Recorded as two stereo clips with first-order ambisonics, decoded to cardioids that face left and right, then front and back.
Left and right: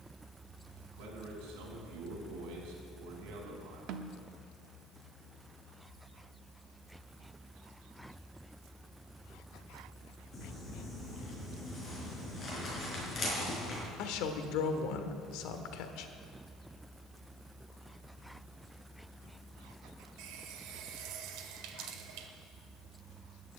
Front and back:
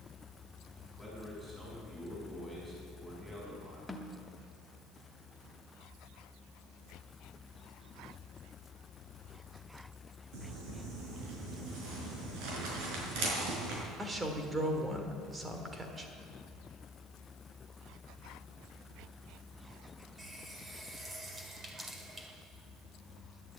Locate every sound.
1.0 s a man speaking: 105° right, 5.5 m
3.9 s a snare drum: 85° right, 0.9 m
10.3 s crumpling: 160° left, 5 m
14.0 s a woman speaking: 105° left, 1.5 m
20.2 s a running tap: 105° right, 1.6 m